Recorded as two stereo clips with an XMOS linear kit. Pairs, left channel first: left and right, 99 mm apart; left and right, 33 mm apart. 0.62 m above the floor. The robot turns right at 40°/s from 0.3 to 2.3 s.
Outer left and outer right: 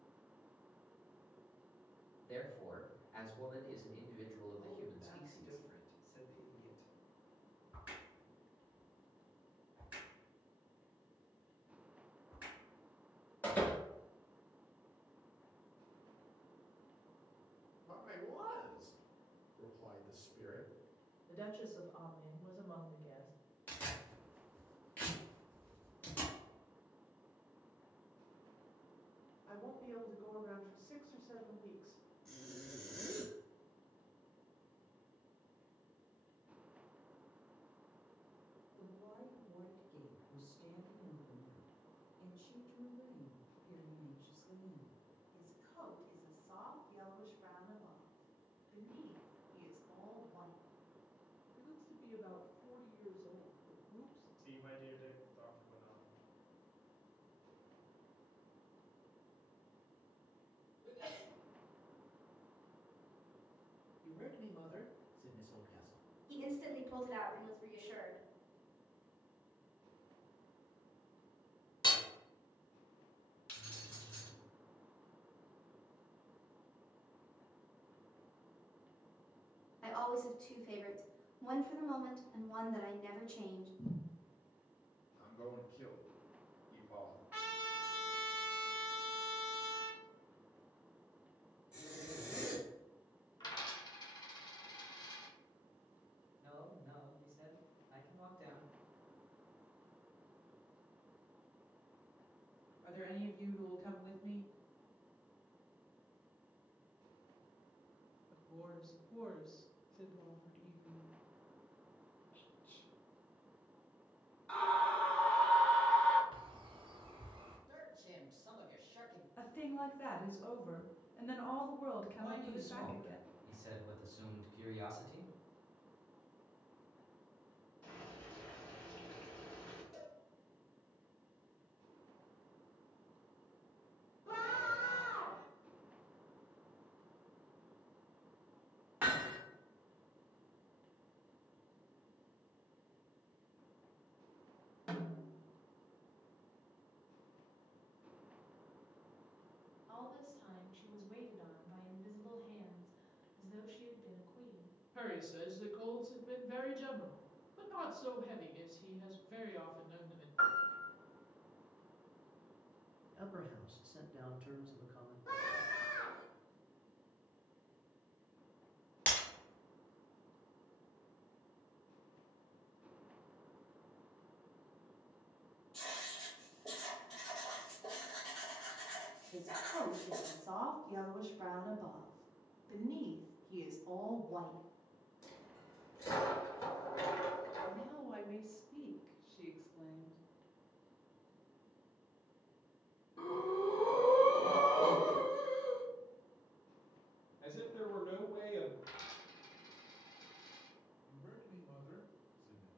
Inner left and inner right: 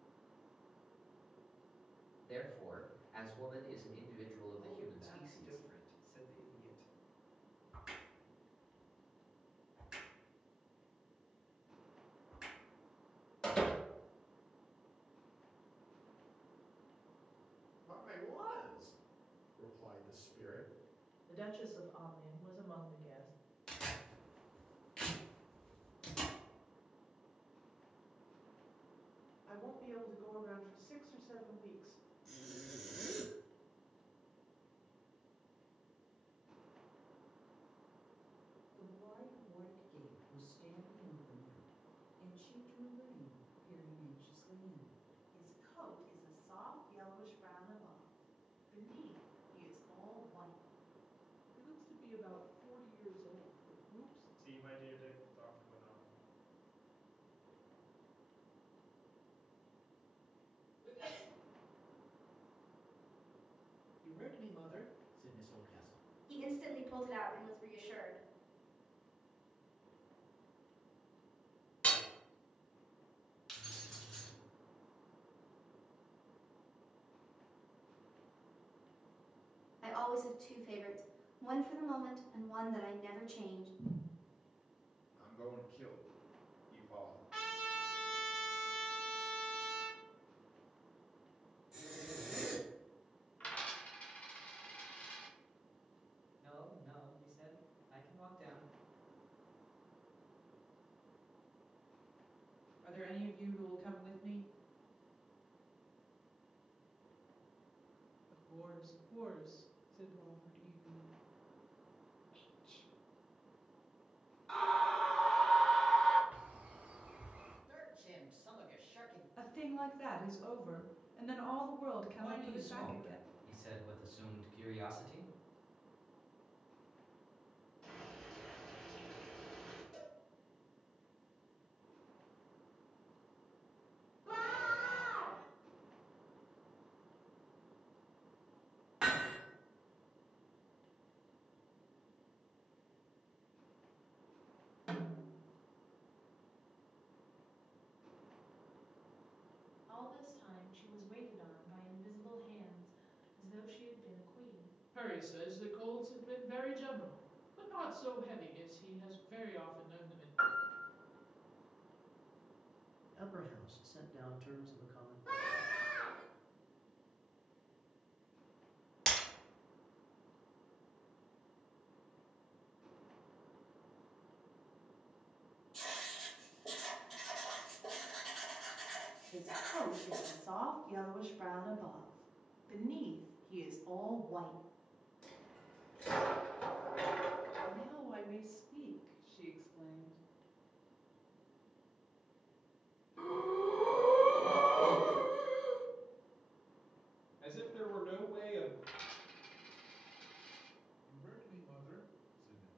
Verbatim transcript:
Therefore, as woman is an individual of the Oh, human that's species, different, said the idiot. I was, replied the spirit. The Duchess of Omnium was among the guests. I won't be able to go around for six or seven weeks. The wide white gate was standing open, and she drew rein, peering anxiously in. His coat is a soft yellowish-brown above. Beneath, he is all white. He looks to be about forty years old, with hoops. See, my dear Doctor Manalo. You read me, Mother, said Miss Oldcastle. He instantly pulled it out and was reassured. I always have two favorites, one for the moment and one that I never change. I'm going to kill you all. No, no, he said. I can walk down. Are there any of you who will come with me? Of course, of course, said Robert eagerly. H. Search him, some of you sharking. A thing like that is over, and then all the world cannot put it back again, he said with assumed curiosity. All this time she was waited on by invisible hands, as though she had been a queen. Harry says the colds have been very general, but not so heavy as he has very often known them in. Upper House set down terms of a common. His coat is a soft yellowish-brown above. Beneath, he is all white. Now I may speak, she exclaimed. As if there were no way of... You read me, Mother, said Miss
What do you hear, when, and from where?
2.2 s a man speaking: 5° left (ahead or behind), 1.7 m; by 5.6 s 10° left (ahead or behind), 1.7 m
4.6 s a woman speaking: 35° left (ahead or behind), 1.4 m
7.7 s a crack: 15° right (ahead or behind), 2.0 m
13.4 s a door slam: 20° left (ahead or behind), 0.9 m
17.9 s a man speaking: 5° right (ahead or behind), 0.9 m
21.3 s a woman speaking: 25° left (ahead or behind), 1.6 m
23.7 s tearing paper: 20° left (ahead or behind), 1.1 m
29.5 s a woman speaking: 20° left (ahead or behind), 1.5 m
32.2 s a zipper: 5° left (ahead or behind), 1.4 m
38.7 s a woman speaking: 45° left (ahead or behind), 1.1 m
45.3 s a woman speaking: 20° right (ahead or behind), 1.6 m
51.6 s a woman speaking: 25° left (ahead or behind), 0.6 m
54.4 s a man speaking: 5° left (ahead or behind), 2.0 m
60.8 s a sneeze: 5° right (ahead or behind), 1.7 m
64.0 s a man speaking: 25° left (ahead or behind), 1.1 m
66.3 s a woman speaking: 20° right (ahead or behind), 1.9 m
71.8 s hammering: 50° left (ahead or behind), 0.7 m
73.5 s keys jangling: 20° left (ahead or behind), 1.8 m
79.8 s a woman speaking: 10° left (ahead or behind), 1.2 m
83.8 s a thud: 50° left (ahead or behind), 0.6 m
85.2 s a man speaking: 30° left (ahead or behind), 1.0 m
87.3 s a trumpet: 20° right (ahead or behind), 1.7 m
91.7 s a zipper: 10° right (ahead or behind), 1.7 m
93.4 s a dropped coin: 50° left (ahead or behind), 0.7 m
96.4 s a man speaking: 25° right (ahead or behind), 1.3 m
102.8 s a woman speaking: 30° left (ahead or behind), 1.9 m
108.3 s a woman speaking: 5° left (ahead or behind), 0.6 m
112.3 s whispering: 20° left (ahead or behind), 0.8 m
114.5 s a scream: 10° left (ahead or behind), 0.6 m
116.3 s a bird: 70° right (ahead or behind), 0.6 m
117.7 s a man speaking: 45° right (ahead or behind), 0.9 m
119.4 s a woman speaking: 20° left (ahead or behind), 0.7 m
122.2 s a man speaking: 35° right (ahead or behind), 1.2 m
127.8 s boiling: 20° left (ahead or behind), 1.6 m
129.9 s a cowbell: centre (ahead or behind), 1.8 m
134.3 s a scream: 35° left (ahead or behind), 1.4 m
139.0 s hammering: 20° right (ahead or behind), 0.9 m
144.9 s a snare drum: 5° left (ahead or behind), 1.1 m
149.9 s a woman speaking: centre (ahead or behind), 1.6 m
154.9 s a woman speaking: 5° right (ahead or behind), 1.1 m
160.4 s a piano: 40° left (ahead or behind), 1.3 m
163.1 s a man speaking: 15° right (ahead or behind), 0.7 m
165.3 s a scream: 35° left (ahead or behind), 1.1 m
169.1 s breaking glass: 20° left (ahead or behind), 1.2 m
175.7 s writing: 5° left (ahead or behind), 1.5 m
179.3 s a woman speaking: 45° right (ahead or behind), 0.8 m
185.2 s a dropped coin: 40° left (ahead or behind), 1.7 m
187.7 s a woman speaking: 5° left (ahead or behind), 0.8 m
193.2 s breathing: 50° left (ahead or behind), 1.0 m
197.4 s a man speaking: 35° left (ahead or behind), 0.7 m
198.8 s a dropped coin: 40° left (ahead or behind), 1.6 m
201.1 s a man speaking: 25° left (ahead or behind), 1.6 m